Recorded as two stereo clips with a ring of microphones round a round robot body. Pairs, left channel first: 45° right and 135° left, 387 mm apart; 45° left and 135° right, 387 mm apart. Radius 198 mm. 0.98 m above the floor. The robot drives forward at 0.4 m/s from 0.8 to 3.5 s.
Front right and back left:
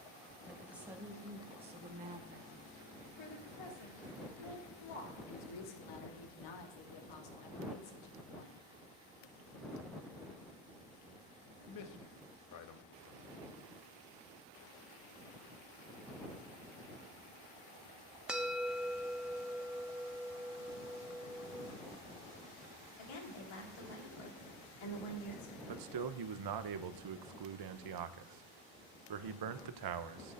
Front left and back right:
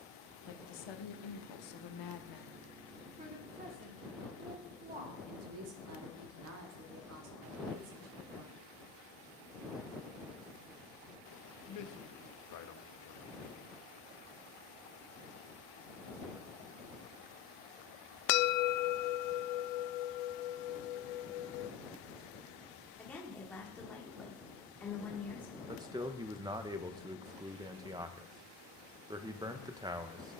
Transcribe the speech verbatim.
like the sudden impulse of a madman. His reason already denies that the apostle had such a thought. Mission, cried Uncle John. Again, he laughed delightfully, and when he answered, but still he was not able to exclude Antiochus, for he burnt the towers,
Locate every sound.
0.5 s a woman speaking: 50° left, 1.5 m; by 2.6 s 80° left, 1.2 m
3.2 s a woman speaking: 65° right, 3 m
5.3 s a woman speaking: 80° right, 1.6 m
11.7 s a man speaking: straight ahead, 1.1 m
18.3 s a bell: 45° left, 0.5 m
23.0 s a woman speaking: 40° right, 2.5 m
25.7 s a man speaking: 145° left, 0.8 m